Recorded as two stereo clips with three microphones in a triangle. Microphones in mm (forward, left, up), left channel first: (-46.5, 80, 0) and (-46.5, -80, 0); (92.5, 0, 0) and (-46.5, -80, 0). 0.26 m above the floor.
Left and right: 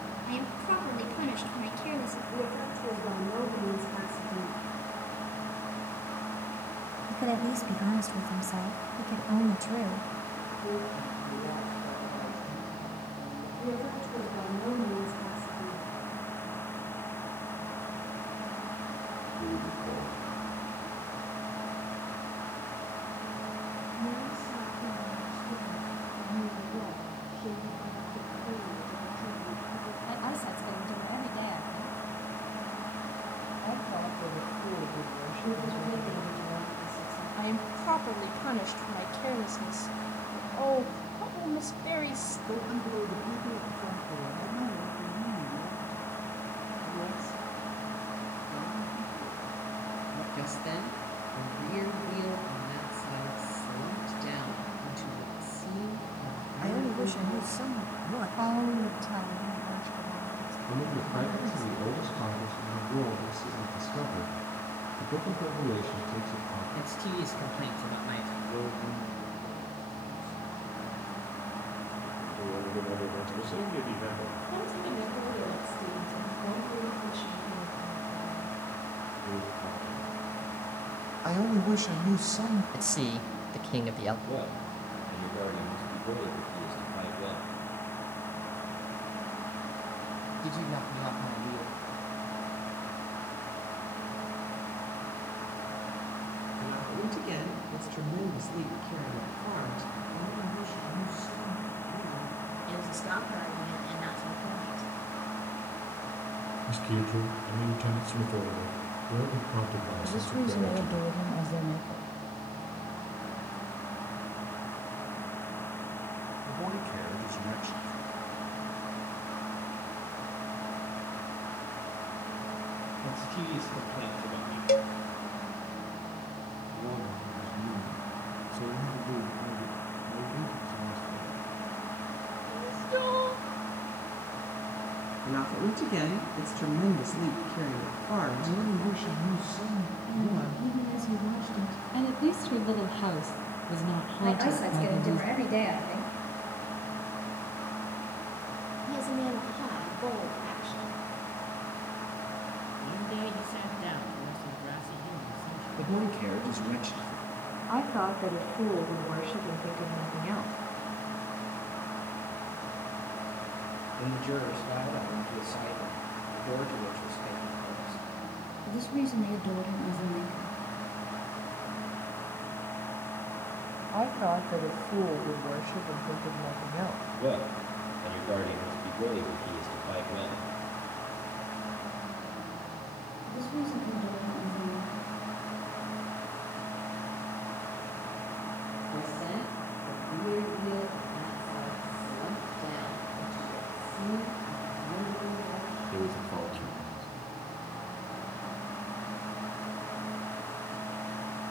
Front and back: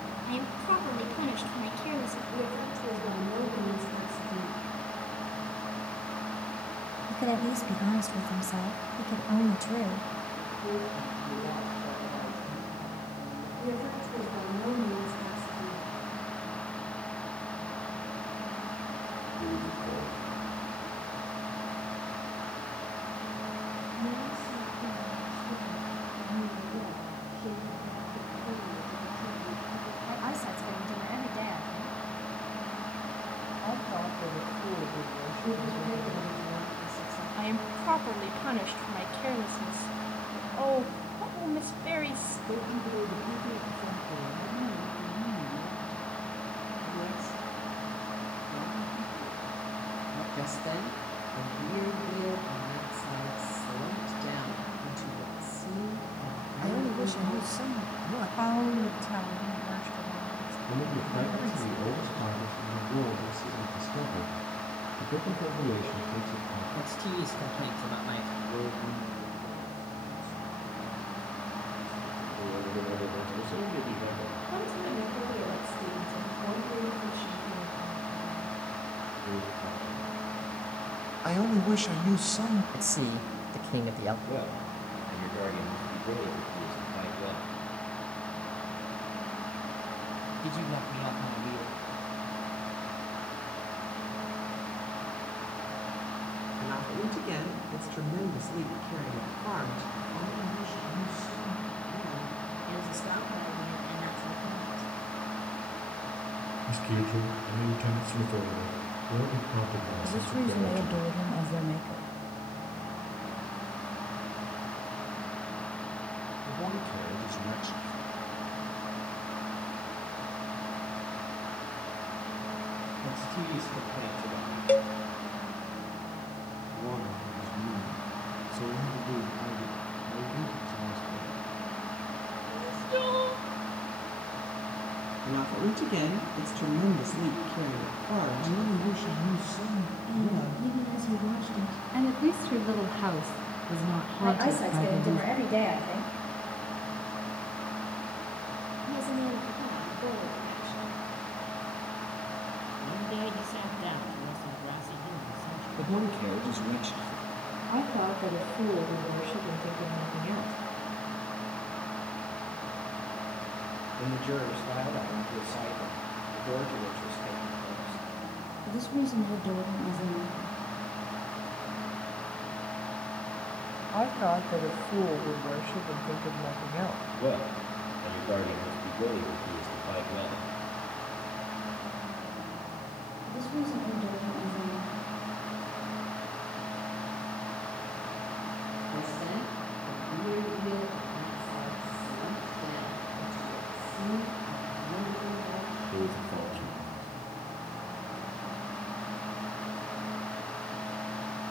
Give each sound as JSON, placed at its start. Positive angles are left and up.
{"t": 0.3, "sound": "a woman speaking", "azimuth_deg": 65, "distance_m": 2.5}
{"t": 2.3, "sound": "a woman speaking", "azimuth_deg": 165, "distance_m": 8.0}
{"t": 7.1, "sound": "a woman speaking", "azimuth_deg": -30, "distance_m": 1.3}
{"t": 10.4, "sound": "a woman speaking", "azimuth_deg": 80, "distance_m": 7.5}
{"t": 13.6, "sound": "a woman speaking", "azimuth_deg": 145, "distance_m": 8.0}
{"t": 19.4, "sound": "a man speaking", "azimuth_deg": 50, "distance_m": 9.5}
{"t": 24.0, "sound": "a woman speaking", "azimuth_deg": 175, "distance_m": 3.0}
{"t": 30.1, "sound": "a woman speaking", "azimuth_deg": 145, "distance_m": 1.8}
{"t": 33.6, "sound": "a woman speaking", "azimuth_deg": 85, "distance_m": 2.0}
{"t": 35.4, "sound": "a woman speaking", "azimuth_deg": 145, "distance_m": 9.5}
{"t": 37.4, "sound": "a woman speaking", "azimuth_deg": 140, "distance_m": 1.1}
{"t": 42.5, "sound": "a woman speaking", "azimuth_deg": -155, "distance_m": 2.0}
{"t": 45.0, "sound": "a woman speaking", "azimuth_deg": 25, "distance_m": 6.0}
{"t": 50.3, "sound": "a woman speaking", "azimuth_deg": 100, "distance_m": 4.0}
{"t": 56.6, "sound": "a man speaking", "azimuth_deg": -140, "distance_m": 1.0}
{"t": 58.4, "sound": "a woman speaking", "azimuth_deg": -40, "distance_m": 1.5}
{"t": 60.7, "sound": "a man speaking", "azimuth_deg": 25, "distance_m": 3.0}
{"t": 66.8, "sound": "a man speaking", "azimuth_deg": 95, "distance_m": 3.0}
{"t": 68.4, "sound": "a man speaking", "azimuth_deg": 65, "distance_m": 3.5}
{"t": 72.2, "sound": "a man speaking", "azimuth_deg": 175, "distance_m": 7.0}
{"t": 74.5, "sound": "a woman speaking", "azimuth_deg": 135, "distance_m": 9.5}
{"t": 79.2, "sound": "a man speaking", "azimuth_deg": 150, "distance_m": 5.5}
{"t": 81.2, "sound": "a man speaking", "azimuth_deg": -60, "distance_m": 1.4}
{"t": 82.7, "sound": "a man speaking", "azimuth_deg": 170, "distance_m": 0.9}
{"t": 84.3, "sound": "a man speaking", "azimuth_deg": 35, "distance_m": 4.0}
{"t": 90.4, "sound": "a man speaking", "azimuth_deg": 35, "distance_m": 1.3}
{"t": 96.6, "sound": "a woman speaking", "azimuth_deg": -65, "distance_m": 2.5}
{"t": 100.1, "sound": "a man speaking", "azimuth_deg": 70, "distance_m": 8.0}
{"t": 102.7, "sound": "a woman speaking", "azimuth_deg": 180, "distance_m": 4.0}
{"t": 106.7, "sound": "a man speaking", "azimuth_deg": -135, "distance_m": 3.0}
{"t": 110.0, "sound": "a woman speaking", "azimuth_deg": 90, "distance_m": 1.1}
{"t": 116.5, "sound": "a man speaking", "azimuth_deg": -25, "distance_m": 1.7}
{"t": 123.0, "sound": "a man speaking", "azimuth_deg": 140, "distance_m": 5.5}
{"t": 124.7, "sound": "a cowbell", "azimuth_deg": 110, "distance_m": 0.7}
{"t": 126.8, "sound": "a man speaking", "azimuth_deg": -60, "distance_m": 2.0}
{"t": 132.5, "sound": "crying", "azimuth_deg": -145, "distance_m": 0.9}
{"t": 135.2, "sound": "a woman speaking", "azimuth_deg": 165, "distance_m": 2.5}
{"t": 138.4, "sound": "a man speaking", "azimuth_deg": -10, "distance_m": 5.0}
{"t": 140.1, "sound": "a woman speaking", "azimuth_deg": 90, "distance_m": 4.0}
{"t": 141.9, "sound": "a woman speaking", "azimuth_deg": 135, "distance_m": 1.8}
{"t": 144.2, "sound": "a woman speaking", "azimuth_deg": 105, "distance_m": 5.0}
{"t": 148.9, "sound": "a woman speaking", "azimuth_deg": 180, "distance_m": 6.5}
{"t": 152.8, "sound": "a man speaking", "azimuth_deg": 70, "distance_m": 2.5}
{"t": 155.8, "sound": "a man speaking", "azimuth_deg": -110, "distance_m": 2.0}
{"t": 157.7, "sound": "a woman speaking", "azimuth_deg": -175, "distance_m": 2.5}
{"t": 164.0, "sound": "a man speaking", "azimuth_deg": 110, "distance_m": 5.0}
{"t": 168.7, "sound": "a woman speaking", "azimuth_deg": 95, "distance_m": 2.0}
{"t": 173.9, "sound": "a woman speaking", "azimuth_deg": -40, "distance_m": 1.3}
{"t": 177.2, "sound": "a man speaking", "azimuth_deg": -20, "distance_m": 4.5}
{"t": 183.3, "sound": "a woman speaking", "azimuth_deg": 115, "distance_m": 9.5}
{"t": 188.9, "sound": "a woman speaking", "azimuth_deg": 155, "distance_m": 6.5}
{"t": 195.9, "sound": "a man speaking", "azimuth_deg": 175, "distance_m": 3.0}